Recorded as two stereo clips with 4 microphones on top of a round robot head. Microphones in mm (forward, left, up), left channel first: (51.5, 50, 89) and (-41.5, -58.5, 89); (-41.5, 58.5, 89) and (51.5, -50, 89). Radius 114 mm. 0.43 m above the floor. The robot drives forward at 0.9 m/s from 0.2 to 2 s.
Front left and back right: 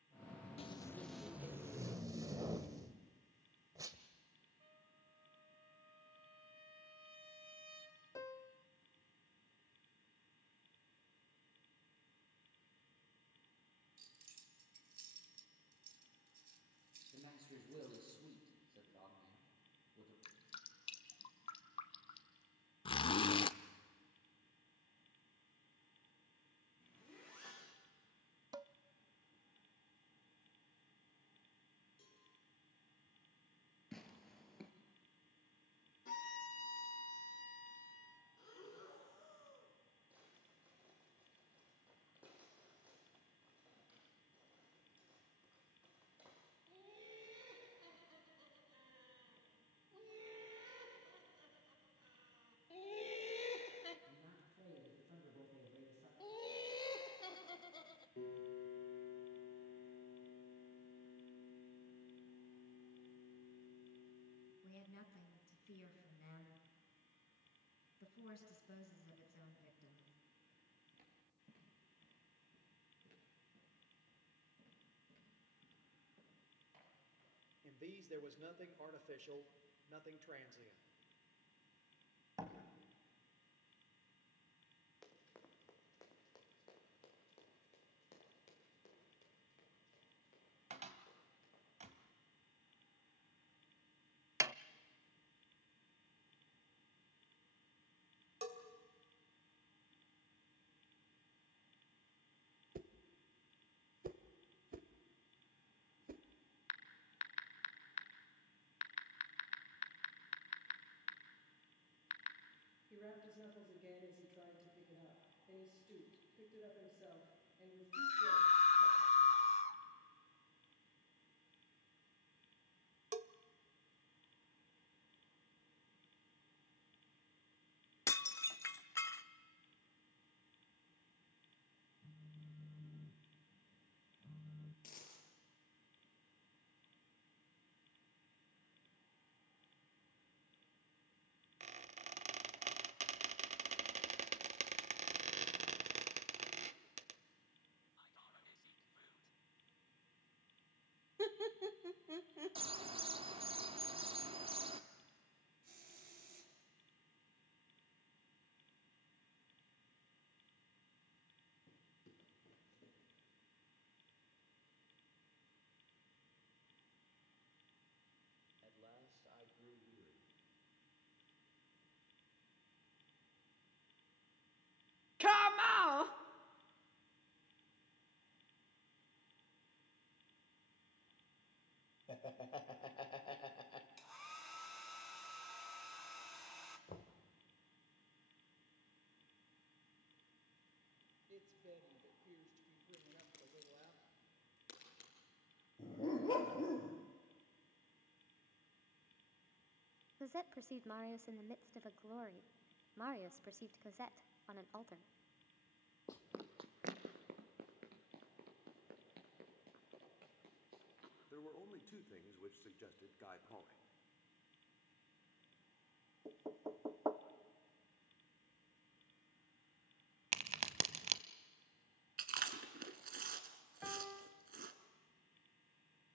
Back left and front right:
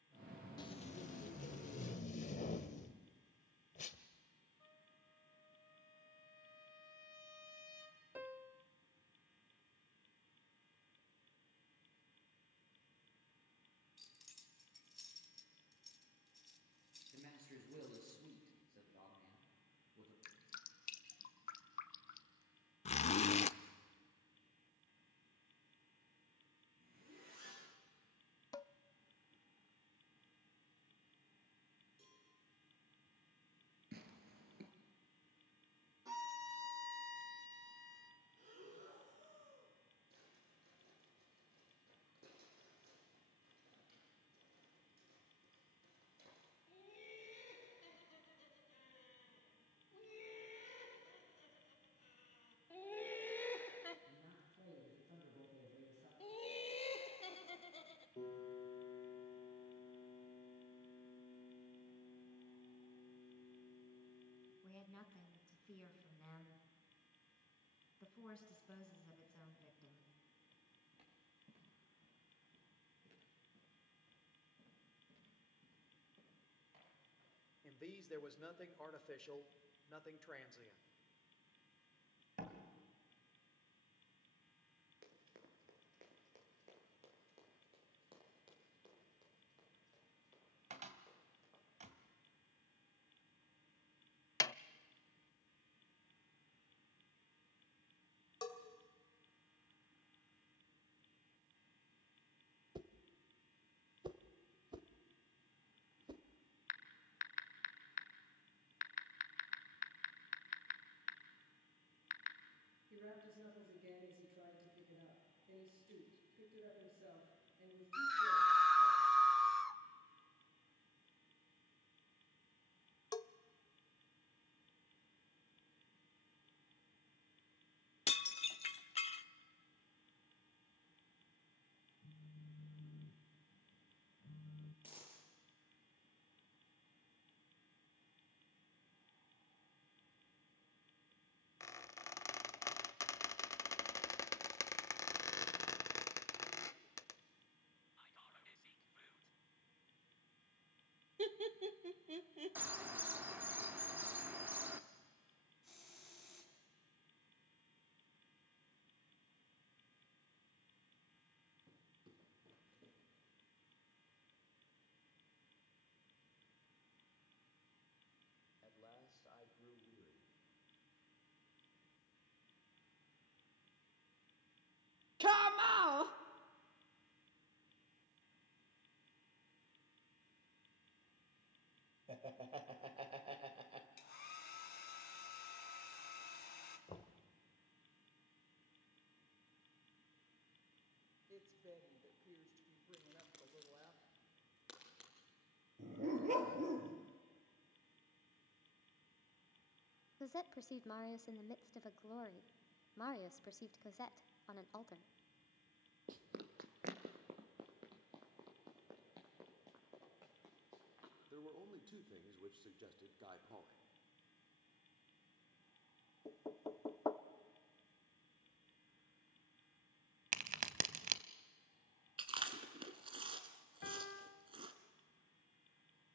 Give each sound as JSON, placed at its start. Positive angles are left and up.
{"t": 0.6, "sound": "tape being pulled", "azimuth_deg": 75, "distance_m": 0.5}
{"t": 4.6, "sound": "a trumpet", "azimuth_deg": -175, "distance_m": 2.5}
{"t": 8.2, "sound": "a piano", "azimuth_deg": 15, "distance_m": 1.0}
{"t": 14.0, "sound": "keys jangling", "azimuth_deg": -140, "distance_m": 2.5}
{"t": 17.1, "sound": "a man speaking", "azimuth_deg": -75, "distance_m": 8.0}
{"t": 20.2, "sound": "dripping", "azimuth_deg": 105, "distance_m": 0.9}
{"t": 22.9, "sound": "a zipper", "azimuth_deg": 95, "distance_m": 0.7}
{"t": 26.8, "sound": "a zipper", "azimuth_deg": -30, "distance_m": 8.5}
{"t": 28.5, "sound": "dishes clattering", "azimuth_deg": 180, "distance_m": 0.7}
{"t": 32.0, "sound": "a cowbell", "azimuth_deg": -5, "distance_m": 10.0}
{"t": 33.9, "sound": "tearing paper", "azimuth_deg": -40, "distance_m": 2.0}
{"t": 36.0, "sound": "a violin", "azimuth_deg": 15, "distance_m": 3.5}
{"t": 38.4, "sound": "breathing", "azimuth_deg": -15, "distance_m": 4.0}
{"t": 40.1, "sound": "a drawer", "azimuth_deg": -50, "distance_m": 7.5}
{"t": 46.7, "sound": "laughter", "azimuth_deg": 170, "distance_m": 5.0}
{"t": 52.7, "sound": "laughter", "azimuth_deg": 55, "distance_m": 2.0}
{"t": 54.1, "sound": "a man speaking", "azimuth_deg": -90, "distance_m": 6.0}
{"t": 56.2, "sound": "laughter", "azimuth_deg": 100, "distance_m": 1.6}
{"t": 58.2, "sound": "a piano", "azimuth_deg": 65, "distance_m": 3.5}
{"t": 64.6, "sound": "a woman speaking", "azimuth_deg": 45, "distance_m": 4.5}
{"t": 70.9, "sound": "footsteps", "azimuth_deg": -100, "distance_m": 5.5}
{"t": 77.6, "sound": "a man speaking", "azimuth_deg": -145, "distance_m": 1.9}
{"t": 82.4, "sound": "a door slam", "azimuth_deg": -65, "distance_m": 2.5}
{"t": 85.0, "sound": "running footsteps", "azimuth_deg": -40, "distance_m": 3.5}
{"t": 90.7, "sound": "a cupboard door", "azimuth_deg": -90, "distance_m": 1.6}
{"t": 94.4, "sound": "a snare drum", "azimuth_deg": 175, "distance_m": 0.7}
{"t": 98.4, "sound": "a bell", "azimuth_deg": -170, "distance_m": 3.0}
{"t": 102.8, "sound": "a whoosh", "azimuth_deg": -110, "distance_m": 0.9}
{"t": 106.7, "sound": "typing on a keyboard", "azimuth_deg": 95, "distance_m": 0.9}
{"t": 112.9, "sound": "a woman speaking", "azimuth_deg": -45, "distance_m": 9.5}
{"t": 117.9, "sound": "a scream", "azimuth_deg": 40, "distance_m": 1.6}
{"t": 123.1, "sound": "a bell", "azimuth_deg": -165, "distance_m": 0.6}
{"t": 128.1, "sound": "dishes clattering", "azimuth_deg": 115, "distance_m": 0.9}
{"t": 132.0, "sound": "a phone buzzing", "azimuth_deg": 130, "distance_m": 1.3}
{"t": 134.8, "sound": "a dropped coin", "azimuth_deg": 25, "distance_m": 5.0}
{"t": 141.6, "sound": "a squeak", "azimuth_deg": -160, "distance_m": 0.6}
{"t": 148.0, "sound": "whispering", "azimuth_deg": 55, "distance_m": 0.8}
{"t": 151.2, "sound": "laughter", "azimuth_deg": -65, "distance_m": 1.3}
{"t": 152.6, "sound": "a bird", "azimuth_deg": -120, "distance_m": 1.4}
{"t": 155.6, "sound": "a hiss", "azimuth_deg": -140, "distance_m": 4.0}
{"t": 161.7, "sound": "footsteps", "azimuth_deg": 10, "distance_m": 6.0}
{"t": 168.6, "sound": "a man speaking", "azimuth_deg": -165, "distance_m": 2.5}
{"t": 175.2, "sound": "a shout", "azimuth_deg": -55, "distance_m": 1.3}
{"t": 182.1, "sound": "laughter", "azimuth_deg": -5, "distance_m": 2.5}
{"t": 184.0, "sound": "a hair dryer", "azimuth_deg": 140, "distance_m": 2.0}
{"t": 186.9, "sound": "knocking", "azimuth_deg": 80, "distance_m": 1.6}
{"t": 191.3, "sound": "a woman speaking", "azimuth_deg": -115, "distance_m": 2.5}
{"t": 192.9, "sound": "a crack", "azimuth_deg": 35, "distance_m": 4.0}
{"t": 195.8, "sound": "a dog barking", "azimuth_deg": -10, "distance_m": 3.5}
{"t": 200.2, "sound": "a woman speaking", "azimuth_deg": 170, "distance_m": 0.8}
{"t": 206.1, "sound": "running footsteps", "azimuth_deg": -15, "distance_m": 0.7}
{"t": 211.3, "sound": "a man speaking", "azimuth_deg": -20, "distance_m": 1.6}
{"t": 216.2, "sound": "knocking", "azimuth_deg": 180, "distance_m": 1.0}
{"t": 220.3, "sound": "a crack", "azimuth_deg": -85, "distance_m": 0.6}
{"t": 222.2, "sound": "chewing", "azimuth_deg": -105, "distance_m": 1.2}
{"t": 223.8, "sound": "a piano", "azimuth_deg": 145, "distance_m": 2.5}